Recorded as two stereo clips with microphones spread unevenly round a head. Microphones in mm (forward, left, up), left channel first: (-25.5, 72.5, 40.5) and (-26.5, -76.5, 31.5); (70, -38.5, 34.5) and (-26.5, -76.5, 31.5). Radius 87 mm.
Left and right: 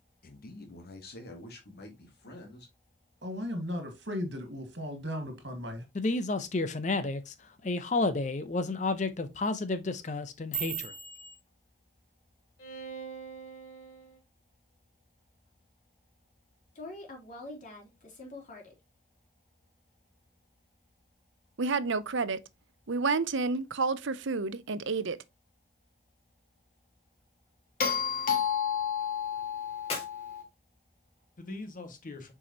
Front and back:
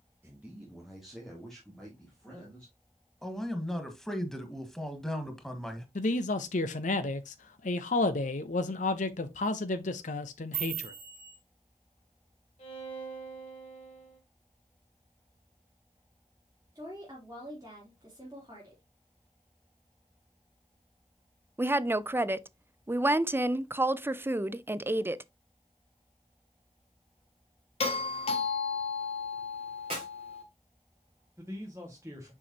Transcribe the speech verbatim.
Indeed, when I say I wish we might be friends... Oh, I am not afraid that it will fall down upon my... To these austere fanatics, a holiday was an object of positive disgust and hatred. Story of Wali Dad, the Simple-Hearted. We had no credit. We went in, called for food, and ate it. To these austere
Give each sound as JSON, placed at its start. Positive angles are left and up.
{"t": 0.2, "sound": "a man speaking", "azimuth_deg": 125, "distance_m": 0.8}
{"t": 3.2, "sound": "a man speaking", "azimuth_deg": -65, "distance_m": 1.8}
{"t": 6.0, "sound": "a man speaking", "azimuth_deg": 40, "distance_m": 0.7}
{"t": 10.5, "sound": "a chime", "azimuth_deg": 125, "distance_m": 3.0}
{"t": 12.6, "sound": "a violin", "azimuth_deg": 65, "distance_m": 2.5}
{"t": 16.8, "sound": "a woman speaking", "azimuth_deg": 130, "distance_m": 3.5}
{"t": 21.6, "sound": "a woman speaking", "azimuth_deg": -85, "distance_m": 0.6}
{"t": 27.8, "sound": "a doorbell", "azimuth_deg": 60, "distance_m": 1.8}
{"t": 29.9, "sound": "a clap", "azimuth_deg": 140, "distance_m": 3.0}
{"t": 31.4, "sound": "a man speaking", "azimuth_deg": 125, "distance_m": 1.7}